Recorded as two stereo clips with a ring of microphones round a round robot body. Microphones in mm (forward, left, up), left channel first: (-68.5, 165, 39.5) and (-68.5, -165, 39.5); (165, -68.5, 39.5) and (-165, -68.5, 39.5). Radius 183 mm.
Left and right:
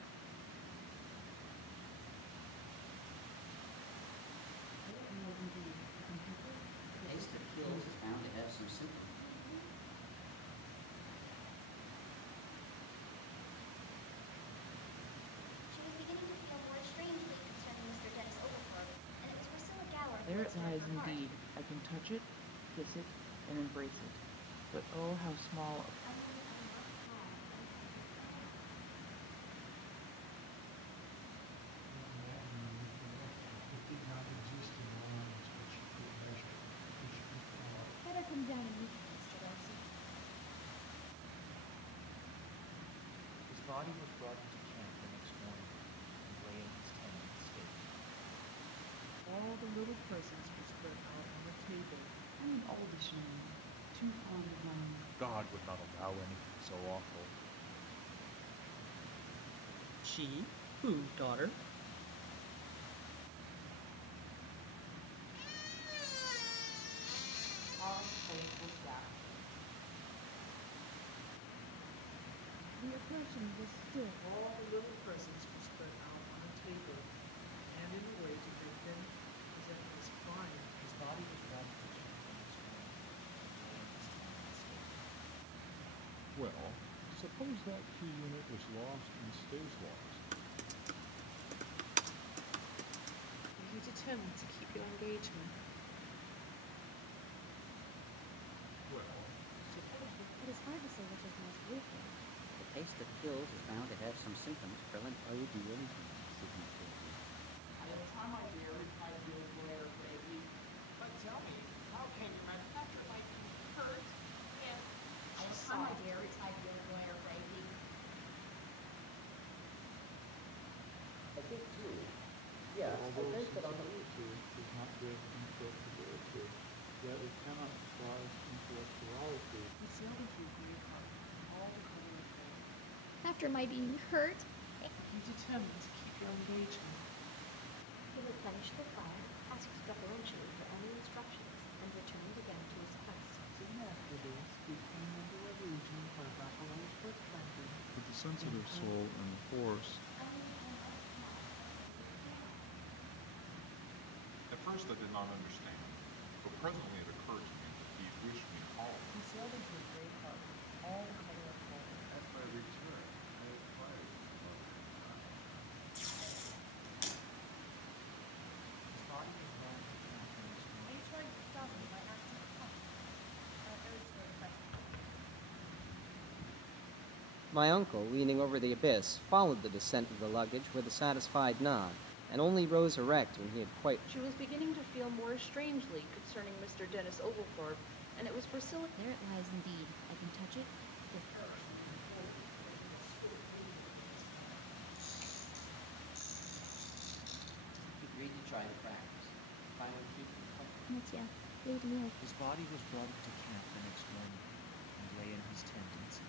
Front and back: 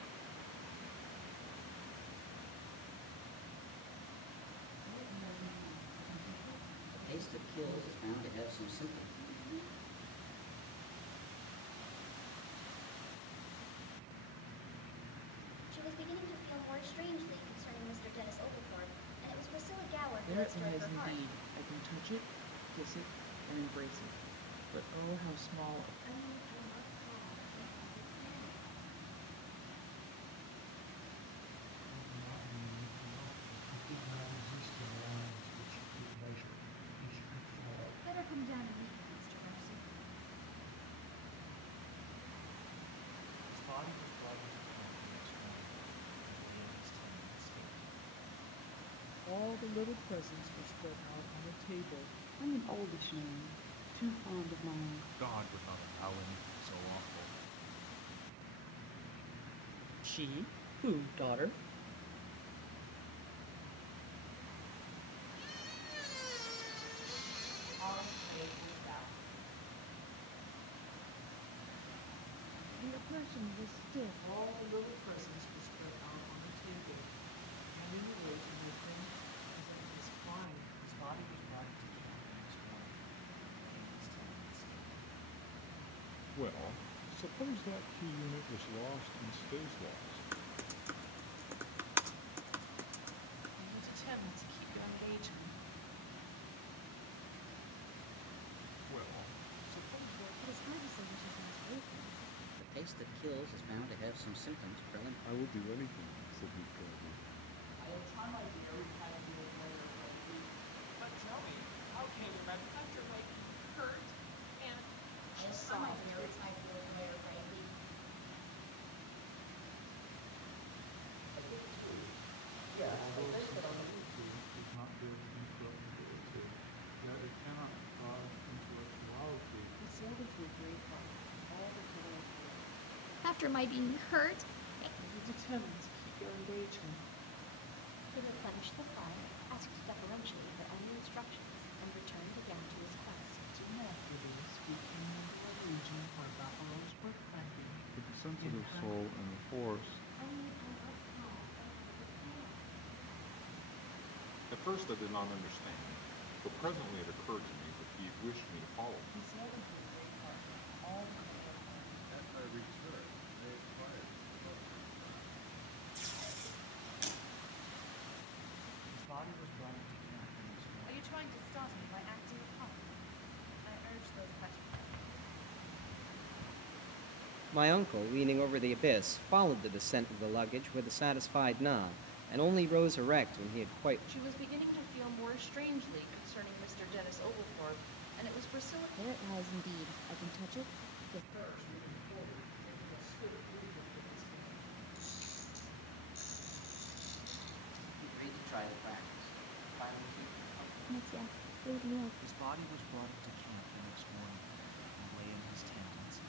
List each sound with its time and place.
4.8 s a woman speaking: 145° left, 7 m
6.9 s a man speaking: 70° left, 6 m
9.2 s a child speaking: 80° left, 9.5 m
15.7 s a woman speaking: 55° left, 3 m
20.3 s a woman speaking: 170° right, 1.2 m
26.0 s a woman speaking: 70° left, 6 m
31.9 s a man speaking: 155° right, 3 m
33.7 s a man speaking: 115° left, 5 m
38.0 s a woman speaking: 155° left, 1.4 m
43.5 s a man speaking: 175° right, 2.5 m
49.3 s a woman speaking: 55° right, 0.7 m
52.4 s a woman speaking: 85° right, 2 m
55.2 s a man speaking: 175° right, 1.0 m
60.0 s a woman speaking: 125° right, 1.1 m
65.3 s a squeak: 90° left, 1.4 m
67.8 s a woman speaking: 170° left, 5.5 m
72.8 s a woman speaking: 135° right, 0.8 m
74.2 s a woman speaking: 135° left, 3 m
80.8 s a man speaking: 160° left, 4 m
86.3 s a man speaking: 40° right, 0.8 m
90.3 s typing on a keyboard: 105° right, 1.0 m
93.6 s a woman speaking: 155° left, 1.8 m
98.9 s a man speaking: 35° left, 1.9 m
100.4 s a woman speaking: 170° right, 0.9 m
102.6 s a man speaking: 170° right, 1.2 m
105.2 s a man speaking: 35° right, 0.6 m
107.8 s a woman speaking: 100° left, 6.5 m
111.0 s a man speaking: 45° left, 2.5 m
112.7 s a woman speaking: 50° left, 2 m
115.4 s a woman speaking: 120° left, 5 m
121.4 s a man speaking: 175° right, 3 m
122.9 s a man speaking: 160° right, 2.5 m
129.8 s a woman speaking: 60° left, 1.7 m
133.2 s a woman speaking: 30° left, 0.7 m
135.0 s a woman speaking: 80° left, 2 m
138.2 s a woman speaking: 45° left, 2 m
143.5 s a woman speaking: 10° left, 1.7 m
148.0 s a man speaking: 80° left, 0.5 m
150.2 s a woman speaking: 100° left, 5 m
154.5 s a man speaking: 75° right, 1.8 m
159.1 s a woman speaking: straight behind, 4.5 m
162.1 s a man speaking: 135° right, 1.9 m
165.9 s tape being pulled: 115° left, 6.5 m
168.9 s a man speaking: 95° left, 3.5 m
170.9 s a woman speaking: 10° right, 1.9 m
174.7 s footsteps: 140° left, 3.5 m; by 176.5 s 150° left, 4.5 m
177.5 s a man speaking: 150° right, 0.5 m
184.1 s a woman speaking: 175° left, 2 m
189.0 s a woman speaking: 105° right, 0.6 m
191.3 s a woman speaking: 65° left, 9.5 m
194.9 s a camera shutter: 60° left, 6.5 m
198.0 s a man speaking: 160° left, 5.5 m
200.9 s a woman speaking: 105° left, 0.5 m
202.2 s a man speaking: 145° left, 0.7 m